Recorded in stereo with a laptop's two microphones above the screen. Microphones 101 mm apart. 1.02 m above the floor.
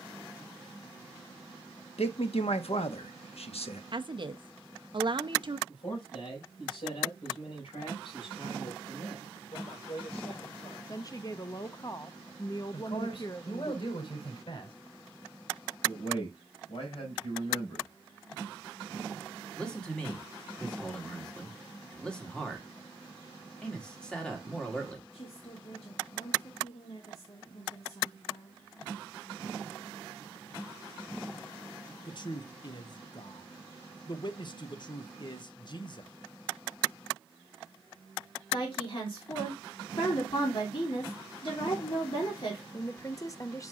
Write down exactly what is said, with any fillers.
Take me to my father, she said. As it is. Allow me to... The fourth day, he set up as many traps as time would permit. Then she gave a low call, and the old woman appeared. You will do what you think best. But wait, why hadn't he remembered? Listen to me, he told him earnestly. Listen hard. Amos sat up more alertly. She stood rigid, one foot beating nervously into the sun floor. The truth is God. The witness to the truth is Jesus. Psyche henceforth, frowned upon by Venus, derived no benefit when the princess understood.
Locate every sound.
2.0 s a man speaking: 80° left, 1.0 m
3.9 s a woman speaking: 55° right (ahead or behind), 0.8 m
5.7 s a man speaking: 65° left (ahead or behind), 5.5 m
9.5 s a man speaking: 75° left (ahead or behind), 5.5 m
10.9 s a woman speaking: 35° left (ahead or behind), 0.6 m
12.7 s a man speaking: 60° left (ahead or behind), 3.5 m
15.8 s a man speaking: 65° left (ahead or behind), 5 m
19.6 s a man speaking: 10° left (ahead or behind), 1.9 m
25.1 s a woman speaking: 80° left, 2.5 m
32.0 s a man speaking: 50° left (ahead or behind), 0.9 m
38.5 s a woman speaking: 60° left (ahead or behind), 3 m
42.7 s a woman speaking: 30° left (ahead or behind), 1.1 m